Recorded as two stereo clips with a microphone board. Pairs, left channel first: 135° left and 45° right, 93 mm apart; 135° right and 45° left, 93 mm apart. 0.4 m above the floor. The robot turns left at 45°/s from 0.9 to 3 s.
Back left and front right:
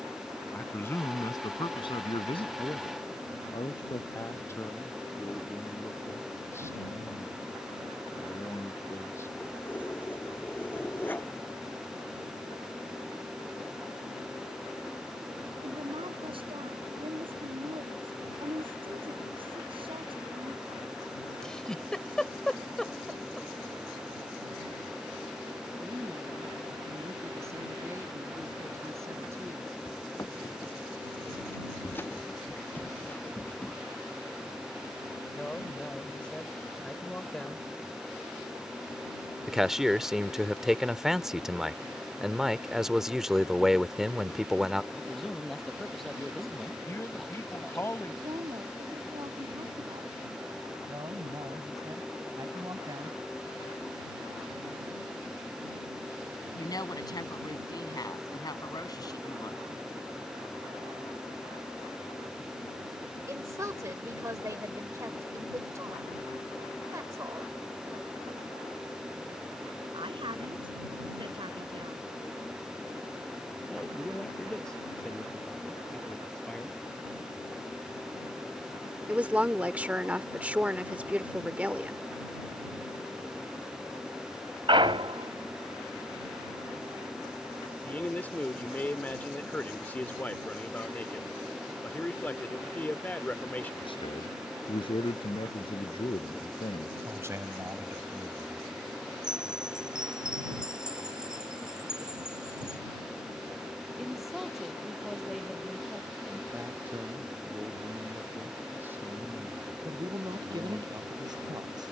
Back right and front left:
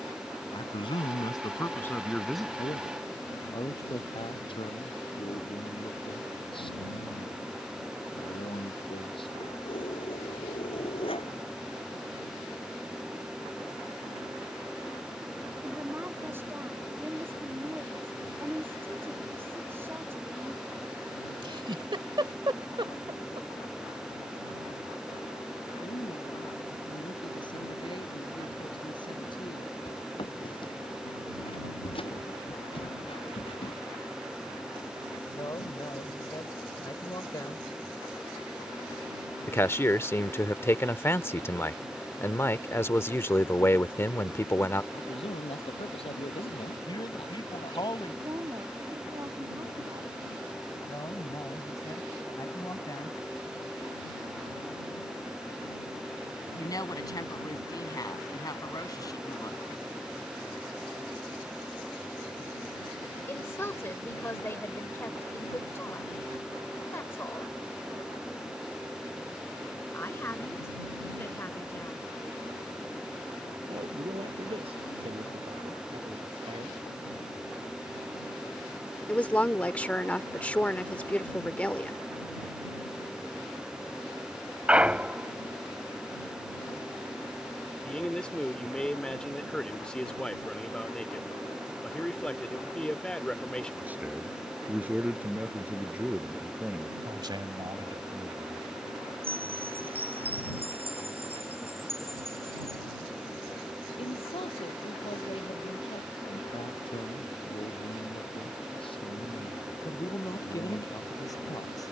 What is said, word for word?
I presume that's the purpose of your visit. Oh, yeah. I went to the hotel to again look at the sky and how warm it was. The Vermont bus stop didn't look familiar. I mean, it looks sad, you know? I looked at the side of the road and it looked like it was sad too. No, no, you got, I can walk down. The cashier seemed to have taken a fancy to Mike, and Mike, as was usually the way with him when people went out. I presume that's the purpose of your visit, then. Hear the people calling. Grandma, he's walking out about it. No, no, he said, I can walk down. You know what a temper Ruth Dean has and how ferocious she can look. Insulted because they had been kept in the dark. That's all. I haven't, said Happy Tail. Well, you didn't have to look, said Mister Pocket, after it was quiet. It was Longlegs, sure enough, but shorn of his beautiful regalia. Being in this mood, you may imagine it hurt him to see his wife running about naked, but he reflected it would be a bad reformation. He was ordered to message to the Druid and confirm. Tarzan nodded approvingly. Insulted because they had been kept in the dark. The old woman looked up at the sun and the people not given a drop of his thoughts.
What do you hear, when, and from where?
0.5 s a man speaking: 160° right; by 2.5 s 130° left
2.6 s a man speaking: 170° right; by 4.0 s 175° left
4.1 s a man speaking: 160° right
9.4 s keys jangling: 155° right
15.6 s a woman speaking: 25° right
21.4 s a giggle: 55° left
25.8 s a woman speaking: 105° right
29.9 s footsteps: 170° right; by 33.7 s 150° right
35.4 s a man speaking: 150° right
39.5 s a man speaking: 125° right
44.9 s a man speaking: 135° right
46.9 s a man speaking: 165° right
48.2 s a woman speaking: 5° right
50.9 s a man speaking: 85° right
56.6 s a woman speaking: straight behind
63.3 s a woman speaking: 85° right
69.9 s a woman speaking: 70° right
73.7 s a man speaking: 55° left
79.1 s a woman speaking: 90° right
84.7 s a clunk: 30° right
87.8 s a man speaking: 160° left
93.8 s a man speaking: 115° left
97.0 s a man speaking: 15° left
99.2 s a chime: 40° left
104.0 s a woman speaking: 130° right
106.5 s a man speaking: 110° right
109.8 s a man speaking: 85° right